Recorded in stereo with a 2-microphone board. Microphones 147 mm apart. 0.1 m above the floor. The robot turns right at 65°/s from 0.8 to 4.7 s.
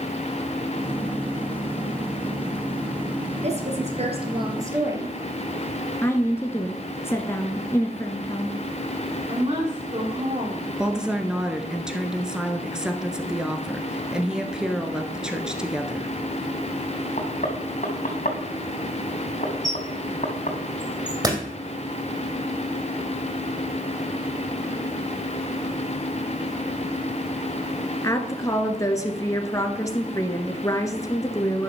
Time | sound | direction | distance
3.4 | a woman speaking | 110° right | 2.5 m
6.0 | a woman speaking | 15° left (ahead or behind) | 1.1 m
9.3 | a woman speaking | 45° right (ahead or behind) | 4 m
10.8 | a woman speaking | 5° right (ahead or behind) | 1.2 m
17.2 | knocking | 60° left (ahead or behind) | 3.5 m
19.6 | a squeak | 55° right (ahead or behind) | 2.5 m
21.2 | a door slam | 25° right (ahead or behind) | 3 m
28.0 | a woman speaking | 20° left (ahead or behind) | 1.3 m